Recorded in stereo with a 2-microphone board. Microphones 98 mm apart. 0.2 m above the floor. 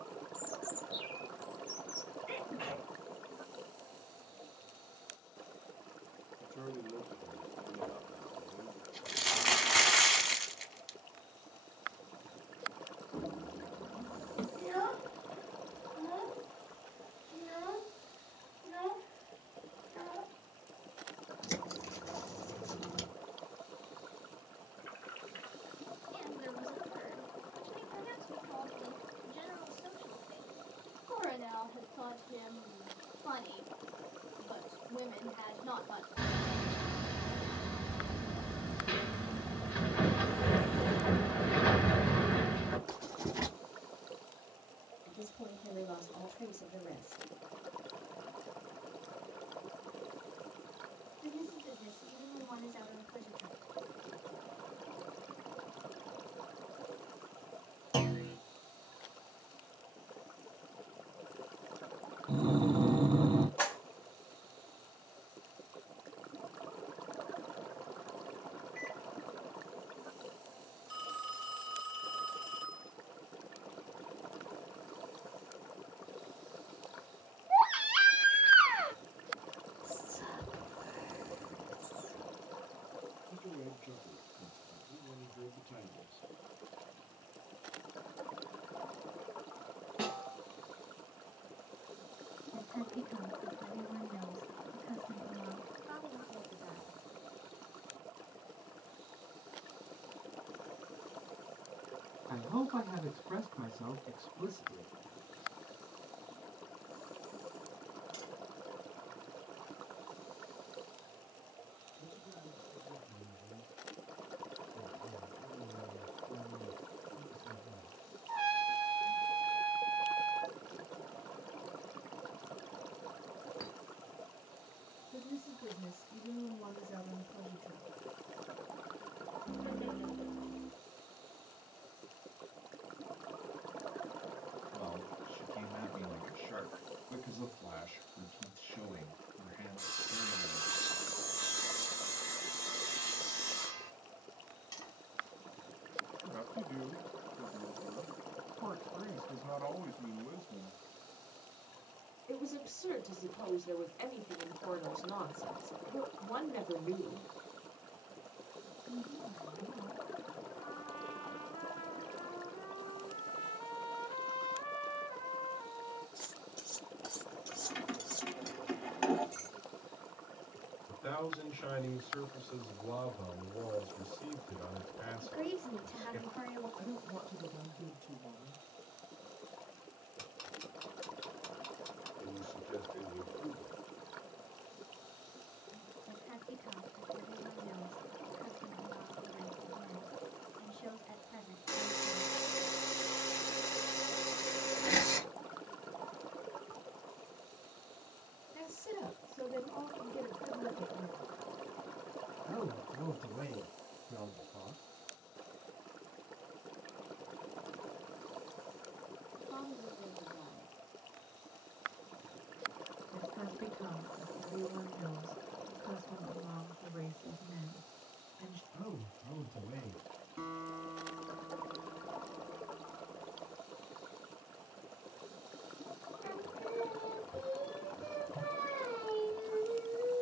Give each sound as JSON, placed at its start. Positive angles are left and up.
{"t": 0.3, "sound": "a bird", "side_deg": 15, "distance_m": 2.0}
{"t": 2.3, "sound": "a sneeze", "side_deg": 15, "distance_m": 1.4}
{"t": 6.4, "sound": "a man speaking", "side_deg": -15, "distance_m": 1.5}
{"t": 7.8, "sound": "crumpling", "side_deg": 0, "distance_m": 0.6}
{"t": 13.1, "sound": "running footsteps", "side_deg": 40, "distance_m": 1.0}
{"t": 14.6, "sound": "a child speaking", "side_deg": 15, "distance_m": 0.8}
{"t": 21.4, "sound": "a bird", "side_deg": 35, "distance_m": 0.9}
{"t": 24.8, "sound": "keys jangling", "side_deg": 30, "distance_m": 1.6}
{"t": 26.1, "sound": "a woman speaking", "side_deg": 15, "distance_m": 1.5}
{"t": 31.1, "sound": "a woman speaking", "side_deg": 30, "distance_m": 1.6}
{"t": 36.2, "sound": "hammering", "side_deg": 15, "distance_m": 2.5}
{"t": 42.9, "sound": "writing", "side_deg": -30, "distance_m": 1.6}
{"t": 45.0, "sound": "a woman speaking", "side_deg": 25, "distance_m": 1.3}
{"t": 51.2, "sound": "a woman speaking", "side_deg": 10, "distance_m": 2.0}
{"t": 57.9, "sound": "a clunk", "side_deg": 45, "distance_m": 1.3}
{"t": 62.3, "sound": "breathing", "side_deg": -55, "distance_m": 0.6}
{"t": 63.6, "sound": "a clap", "side_deg": 20, "distance_m": 1.2}
{"t": 68.8, "sound": "a microwave", "side_deg": 0, "distance_m": 0.8}
{"t": 70.9, "sound": "a phone ringing", "side_deg": -5, "distance_m": 1.6}
{"t": 77.5, "sound": "a baby crying", "side_deg": -15, "distance_m": 0.5}
{"t": 79.8, "sound": "whispering", "side_deg": -20, "distance_m": 1.3}
{"t": 83.3, "sound": "a man speaking", "side_deg": 20, "distance_m": 1.4}
{"t": 90.0, "sound": "a snare drum", "side_deg": -10, "distance_m": 1.4}
{"t": 92.5, "sound": "a woman speaking", "side_deg": 5, "distance_m": 1.6}
{"t": 95.8, "sound": "a woman speaking", "side_deg": -15, "distance_m": 1.0}
{"t": 102.3, "sound": "a man speaking", "side_deg": -25, "distance_m": 1.0}
{"t": 108.1, "sound": "tapping", "side_deg": 50, "distance_m": 1.1}
{"t": 112.0, "sound": "a man speaking", "side_deg": 20, "distance_m": 2.0}
{"t": 118.3, "sound": "a trumpet", "side_deg": -10, "distance_m": 2.0}
{"t": 123.6, "sound": "a clink", "side_deg": 40, "distance_m": 0.8}
{"t": 125.1, "sound": "a woman speaking", "side_deg": 20, "distance_m": 2.5}
{"t": 129.5, "sound": "laughter", "side_deg": 40, "distance_m": 1.2}
{"t": 134.7, "sound": "a man speaking", "side_deg": 25, "distance_m": 1.1}
{"t": 139.8, "sound": "sawing", "side_deg": 35, "distance_m": 1.0}
{"t": 144.7, "sound": "tapping", "side_deg": 40, "distance_m": 0.8}
{"t": 146.2, "sound": "a man speaking", "side_deg": -20, "distance_m": 1.4}
{"t": 152.3, "sound": "a woman speaking", "side_deg": 30, "distance_m": 1.6}
{"t": 158.9, "sound": "a woman speaking", "side_deg": -20, "distance_m": 1.8}
{"t": 160.6, "sound": "a trumpet", "side_deg": 60, "distance_m": 1.1}
{"t": 166.2, "sound": "cutlery clinking", "side_deg": 45, "distance_m": 1.1}
{"t": 167.5, "sound": "keys jangling", "side_deg": 5, "distance_m": 0.8}
{"t": 170.9, "sound": "a man speaking", "side_deg": 15, "distance_m": 2.5}
{"t": 175.2, "sound": "a woman speaking", "side_deg": 5, "distance_m": 1.2}
{"t": 176.8, "sound": "a woman speaking", "side_deg": -25, "distance_m": 1.5}
{"t": 180.2, "sound": "ticking", "side_deg": 5, "distance_m": 2.0}
{"t": 182.2, "sound": "a man speaking", "side_deg": 0, "distance_m": 1.8}
{"t": 186.1, "sound": "a woman speaking", "side_deg": 10, "distance_m": 1.4}
{"t": 191.7, "sound": "a buzzer", "side_deg": 35, "distance_m": 0.8}
{"t": 198.5, "sound": "a woman speaking", "side_deg": 20, "distance_m": 2.5}
{"t": 202.4, "sound": "a man speaking", "side_deg": -15, "distance_m": 1.0}
{"t": 209.4, "sound": "a woman speaking", "side_deg": 25, "distance_m": 1.5}
{"t": 213.1, "sound": "a woman speaking", "side_deg": -20, "distance_m": 2.0}
{"t": 218.7, "sound": "a man speaking", "side_deg": 15, "distance_m": 2.5}
{"t": 220.4, "sound": "a guitar", "side_deg": -20, "distance_m": 1.8}
{"t": 226.2, "sound": "singing", "side_deg": 35, "distance_m": 1.9}